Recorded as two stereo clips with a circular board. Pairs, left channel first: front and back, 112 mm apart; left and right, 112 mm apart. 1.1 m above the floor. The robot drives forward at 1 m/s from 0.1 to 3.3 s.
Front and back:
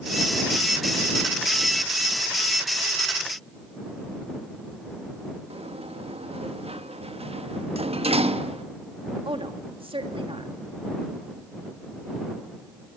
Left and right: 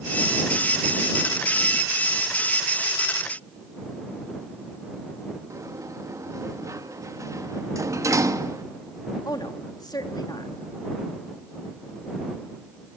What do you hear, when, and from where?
5.5 s a sliding door: 150° right, 1.1 m
9.2 s a woman speaking: 145° left, 2.5 m